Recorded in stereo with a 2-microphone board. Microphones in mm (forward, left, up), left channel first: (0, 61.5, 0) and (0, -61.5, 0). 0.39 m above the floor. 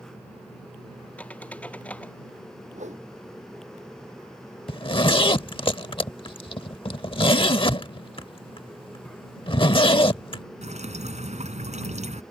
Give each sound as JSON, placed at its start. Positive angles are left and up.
{"t": 1.2, "sound": "a squeak", "side_deg": 15}
{"t": 2.7, "sound": "a whoosh", "side_deg": -80}
{"t": 4.7, "sound": "a zipper", "side_deg": 45}
{"t": 10.6, "sound": "dripping", "side_deg": -75}